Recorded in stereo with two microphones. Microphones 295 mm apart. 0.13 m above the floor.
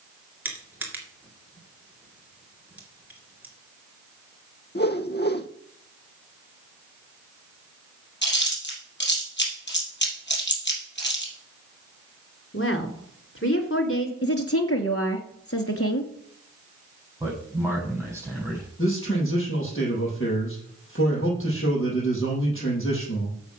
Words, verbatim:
Well, three or four days. Is it a tinker you are? Says the king. But Martin, I stammered. This transitional state of affairs, for I hope to show that it is only transitional,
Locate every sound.
0.5 s crushing: 5° right (ahead or behind), 2.5 m
4.8 s a whoosh: 35° left (ahead or behind), 0.8 m
8.2 s chewing: 35° left (ahead or behind), 3.5 m
12.5 s a woman speaking: 45° left (ahead or behind), 1.9 m
14.2 s a woman speaking: 50° left (ahead or behind), 2.0 m
17.2 s a man speaking: 10° right (ahead or behind), 6.5 m
18.8 s a man speaking: 45° left (ahead or behind), 5 m